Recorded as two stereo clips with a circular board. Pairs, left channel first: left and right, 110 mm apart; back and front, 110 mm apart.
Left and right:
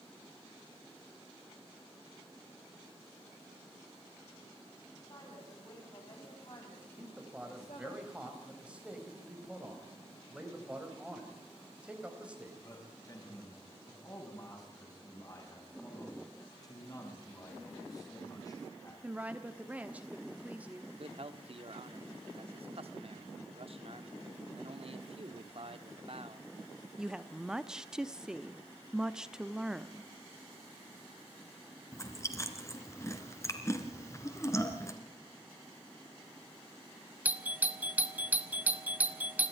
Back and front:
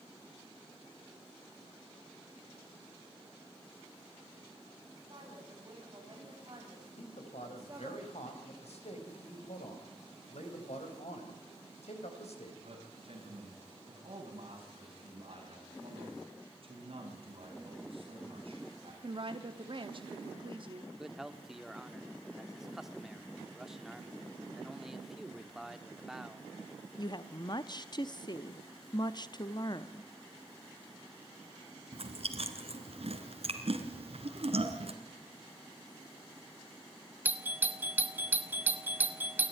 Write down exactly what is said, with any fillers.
Heat the platter very hot with the steak to be put on. Lay the butter on it. Take up the steak. And write about the ranch if it will please you. Good health to your honor, as is customary in the Russian army, and only a few replied with a bow. You have much to see, much to learn.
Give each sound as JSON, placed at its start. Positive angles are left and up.
{"t": 5.1, "sound": "a woman speaking", "azimuth_deg": 45, "distance_m": 6.0}
{"t": 7.0, "sound": "a man speaking", "azimuth_deg": -170, "distance_m": 4.5}
{"t": 12.6, "sound": "a man speaking", "azimuth_deg": 35, "distance_m": 4.5}
{"t": 19.0, "sound": "a woman speaking", "azimuth_deg": -15, "distance_m": 1.1}
{"t": 21.0, "sound": "a man speaking", "azimuth_deg": -85, "distance_m": 1.2}
{"t": 27.0, "sound": "a woman speaking", "azimuth_deg": -170, "distance_m": 0.8}
{"t": 31.9, "sound": "chewing", "azimuth_deg": 25, "distance_m": 2.5}
{"t": 37.2, "sound": "a doorbell", "azimuth_deg": -40, "distance_m": 1.1}